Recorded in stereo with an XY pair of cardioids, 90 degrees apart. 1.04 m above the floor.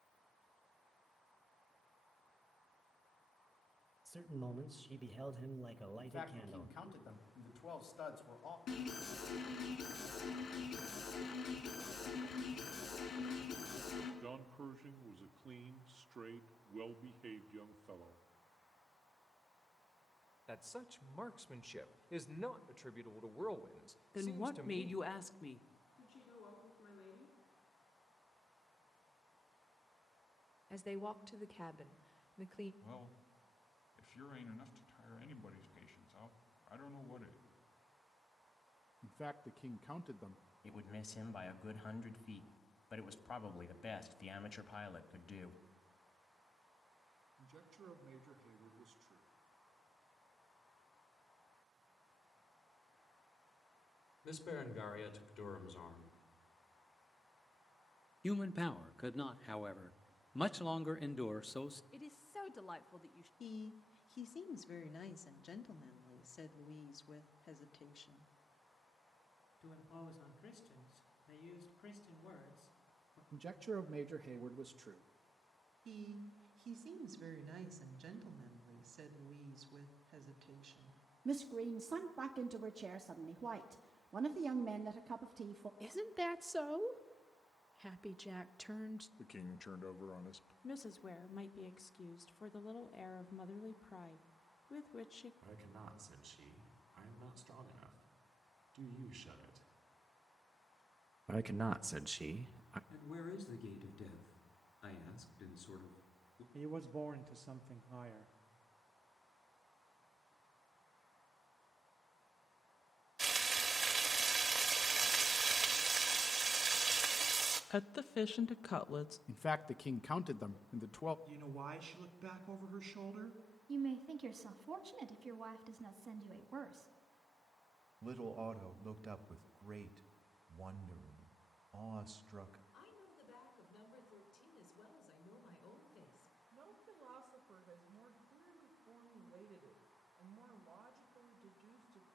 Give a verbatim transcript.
Certain moments she beheld him like a lighted candle. In fact, the king counted them, and the twelve studs were all... Don Pershing was a clean, straight, well-behaved young fellow. That such marksmanship is not attributable to whirlwinds. Then what made me... you ask me? Did she go up with my lady? As they walked to the cabin, McLean... Well, if you're ain't enough to tire anybody's patience out, I don't know what it is. In fact, the king counted them. It would miss him by a good hundred feet, but it was probably the best the amateur pilot could do. The conjecture of Major Hayward was true. Miss Berengaria took Durham's arm. Human power could not, however, much longer endure so... It is so delightful that you... He, he seems very nice and gentlemanly, said Louise with hesitation. To impose on Christians, they used Christian words. The conjecture of Major Hayward was true. He, he seems very nice and gentlemanly, said Louise with hesitation. Miss Green sank back into her chair suddenly white. One of the young men lit a cup of tea for... Isn't that so? Happy Jack turned... The king turned over on us. Missus Ware might be excused for the little air of motherly pride with which she... I cannot, said she. I am not strong enough. Do you shut it? I cannot, said she. I... And where is the gate of death? I asked in sort of... He was born to something higher. Cut the fish into cutlets. In fact, the king counted them, and the twelve... You know why she looked back over her shoulder? You may think yourself fortunate if your wife does not send you a worse. Little Otto looked up with great, wondering, awe-struck... I know the back of number thirteen as well as I know my own face. No philosopher has more clearly formulated it and more logically deduced it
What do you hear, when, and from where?
4.0 s a man speaking: 15° right, 1.0 m
6.0 s a man speaking: 65° left, 2 m
8.7 s an alarm: 70° left, 3 m
14.2 s a man speaking: 50° right, 0.9 m
20.5 s a man speaking: straight ahead, 0.9 m
24.1 s a woman speaking: 20° left, 0.8 m
26.0 s a woman speaking: 70° left, 3 m
30.7 s a woman speaking: straight ahead, 0.9 m
32.8 s a man speaking: 50° left, 1.6 m
39.0 s a man speaking: 5° left, 0.5 m
40.6 s a man speaking: 40° left, 1.4 m
47.4 s a man speaking: 70° right, 2.5 m
54.2 s a man speaking: 70° left, 1.9 m
58.2 s a man speaking: 5° left, 0.7 m
61.9 s a woman speaking: 15° left, 0.7 m
63.4 s a woman speaking: 55° left, 1.1 m
69.6 s a man speaking: 65° left, 3 m
73.3 s a man speaking: 55° right, 0.7 m
75.8 s a woman speaking: 70° right, 2.5 m
81.2 s a woman speaking: 50° right, 0.9 m
85.8 s a woman speaking: 10° right, 0.8 m
89.2 s a man speaking: 35° left, 0.7 m
90.6 s a woman speaking: 35° left, 0.9 m
95.4 s a man speaking: 70° right, 2.5 m
101.3 s a man speaking: 25° right, 0.6 m
102.9 s a man speaking: 65° left, 3 m
106.5 s a man speaking: 40° right, 0.8 m
113.2 s frying: 40° right, 1.2 m
117.7 s a woman speaking: 55° left, 0.6 m
119.3 s a man speaking: 30° left, 0.5 m
121.2 s a man speaking: 60° right, 2.0 m
123.7 s a woman speaking: 50° right, 1.6 m
128.0 s a man speaking: 45° right, 1.3 m
132.7 s a woman speaking: 70° left, 3 m
136.5 s a woman speaking: 65° right, 1.7 m